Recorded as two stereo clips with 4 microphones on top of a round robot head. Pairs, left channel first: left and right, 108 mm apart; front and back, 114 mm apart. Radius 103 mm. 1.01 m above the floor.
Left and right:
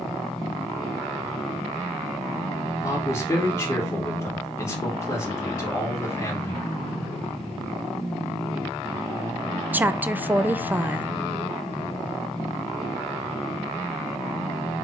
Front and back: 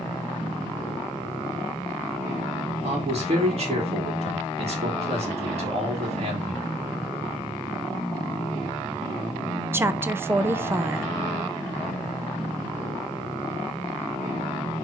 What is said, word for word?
Bob was very cheerful with them and spoke pleasantly to all the family. Chapter forty-five.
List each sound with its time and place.
2.8 s a man speaking: 145° left, 3 m
9.7 s a woman speaking: 145° right, 0.7 m